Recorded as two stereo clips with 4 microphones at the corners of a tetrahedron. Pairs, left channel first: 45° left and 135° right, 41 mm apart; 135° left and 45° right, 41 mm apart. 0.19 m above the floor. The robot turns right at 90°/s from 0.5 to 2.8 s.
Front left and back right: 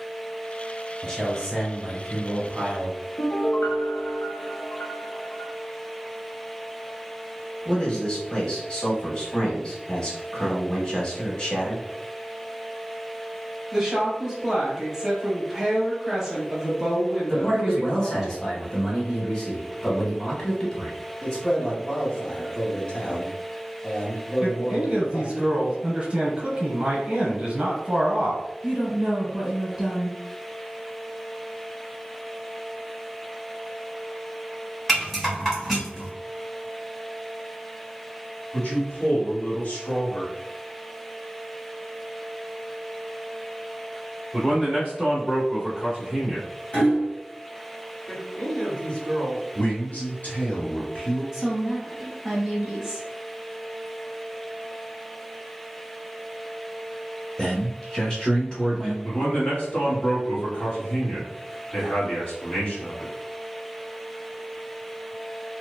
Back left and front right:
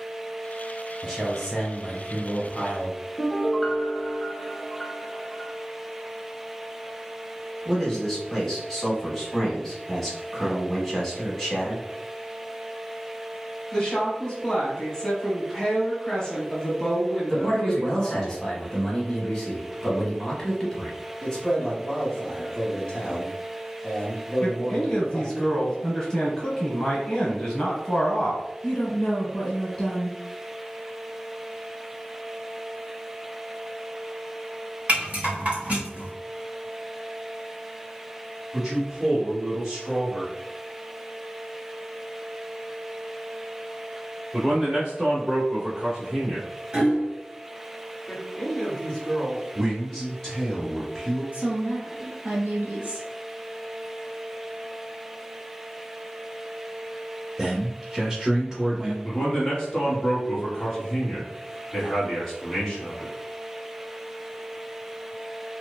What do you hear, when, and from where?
1.0 s a man speaking: 45° left, 1.1 m; by 3.0 s 155° right, 1.1 m
3.2 s a piano: 50° left, 0.5 m
7.7 s a man speaking: 60° left, 1.0 m
13.7 s a woman speaking: 165° left, 1.1 m
17.3 s a man speaking: 80° left, 1.1 m
21.2 s a man speaking: 85° left, 1.1 m
24.4 s a man speaking: 165° right, 1.2 m
28.6 s a woman speaking: 175° left, 1.4 m
34.9 s a rattle: 35° right, 1.6 m
38.5 s a man speaking: 40° left, 1.4 m
44.3 s a man speaking: 15° left, 1.7 m
46.7 s hammering: 15° left, 1.8 m
48.1 s a man speaking: 75° left, 1.6 m
49.5 s a man speaking: 55° left, 1.7 m
51.3 s a woman speaking: 55° right, 1.4 m
57.4 s a man speaking: 15° left, 1.3 m
59.0 s a man speaking: 80° left, 1.5 m